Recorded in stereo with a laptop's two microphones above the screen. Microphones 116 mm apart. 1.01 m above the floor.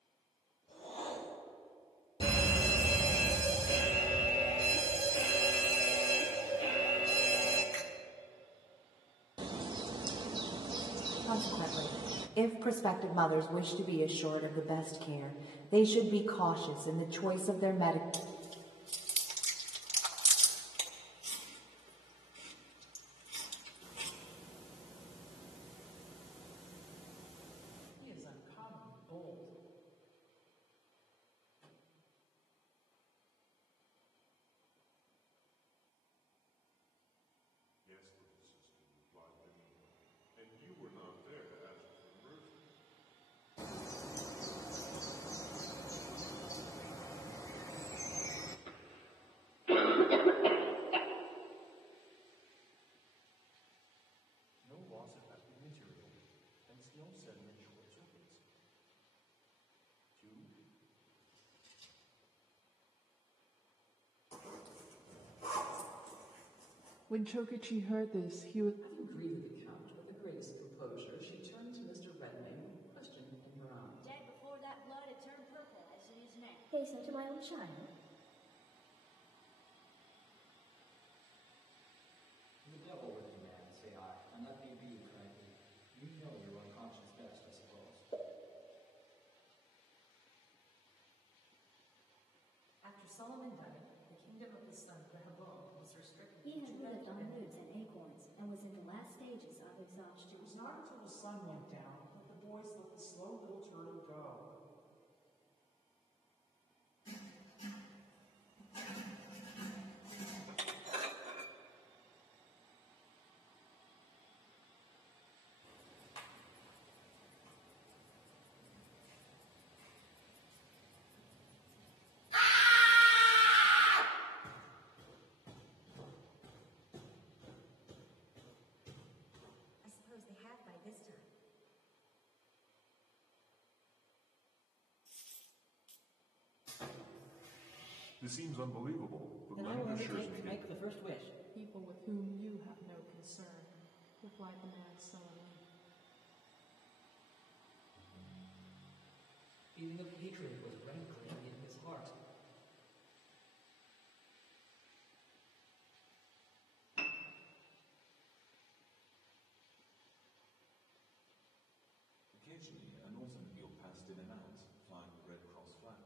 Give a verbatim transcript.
Consequently, if prospective mothers wish to be assured of the best care, they should be cautious in the choice of their medical. He is uncommonly bold. Yes, little sister, replied Jimmy, and you were not there to ask for mercy. No loss of active material, and snow sediment short circuits. Two. When Chokichi heard this, he was... I agree with the Count. With the greatest composure, she turned to Mister Redwing with a question in her eyes. Day before that blood had turned purple, as in his name. Hasten to my own child. The devil with you, man, say I, and let me be, cried he. You know your unconscious best, I suppose. After Solomon died, the kingdom of his son Rehoboam was restricted. He had lived on roots and acorns, and was in the last stages of exhaustion. It was not until the sun went down that the boys let the slow little turtle go. This seems unbelievable, but then I will undertake to make the first wish. People with whom you have no concern, replied the man sullenly. Feeling of hatred was rankling in his heart. Occasionally, an automobile passed in and out, flying the Red Cross flag.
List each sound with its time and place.
0.7 s a whoosh: 65° left (ahead or behind), 2 m
2.2 s an alarm: 50° left (ahead or behind), 2.5 m
7.7 s a finger snap: 35° left (ahead or behind), 1.3 m
9.4 s a bird: 45° right (ahead or behind), 0.6 m
11.3 s a woman speaking: 45° left (ahead or behind), 1.0 m
18.1 s chewing: 75° right (ahead or behind), 1.9 m
23.8 s a hiss: 70° left (ahead or behind), 7 m
28.0 s a woman speaking: 50° left (ahead or behind), 6 m
31.6 s a microwave: 5° left (ahead or behind), 2 m
37.9 s a man speaking: 40° left (ahead or behind), 6.5 m
43.6 s a bird: 30° left (ahead or behind), 0.6 m
48.7 s a cough: 75° left (ahead or behind), 3 m
54.6 s a man speaking: 10° left (ahead or behind), 2.5 m
61.2 s scissors: 60° left (ahead or behind), 3 m
64.3 s a zipper: 75° left (ahead or behind), 4 m
67.1 s a woman speaking: 5° right (ahead or behind), 0.6 m
68.8 s a woman speaking: 50° left (ahead or behind), 5.5 m
74.0 s a woman speaking: 45° left (ahead or behind), 2.5 m
76.7 s a woman speaking: 50° right (ahead or behind), 1.4 m
82.6 s a man speaking: 15° left (ahead or behind), 6.5 m
88.1 s a pop: 45° left (ahead or behind), 3.5 m
92.8 s a woman speaking: 70° left (ahead or behind), 5.5 m
96.4 s a woman speaking: 65° left (ahead or behind), 2.5 m
100.3 s a woman speaking: 85° left, 6 m
107.1 s writing: 65° left (ahead or behind), 6 m
110.5 s dishes clattering: 80° right, 1.2 m
115.6 s ticking: 55° left (ahead or behind), 2.5 m
122.3 s a scream: 70° left (ahead or behind), 3.5 m
124.4 s footsteps: 20° left (ahead or behind), 3 m; by 129.6 s 40° left (ahead or behind), 8.5 m
129.8 s a woman speaking: 10° left (ahead or behind), 2.5 m
135.1 s a dropped coin: 10° left (ahead or behind), 1.4 m
136.7 s sawing: 35° left (ahead or behind), 3 m
138.2 s a man speaking: 15° right (ahead or behind), 1.1 m
139.6 s a man speaking: 75° left (ahead or behind), 1.2 m
141.6 s a woman speaking: 45° right (ahead or behind), 0.9 m
147.9 s a ringtone: 85° left, 5 m
149.8 s a man speaking: 85° left, 3 m
151.3 s a microwave: 75° left (ahead or behind), 1.8 m
157.0 s a piano: 60° left (ahead or behind), 0.9 m
162.3 s a man speaking: 35° left (ahead or behind), 1.9 m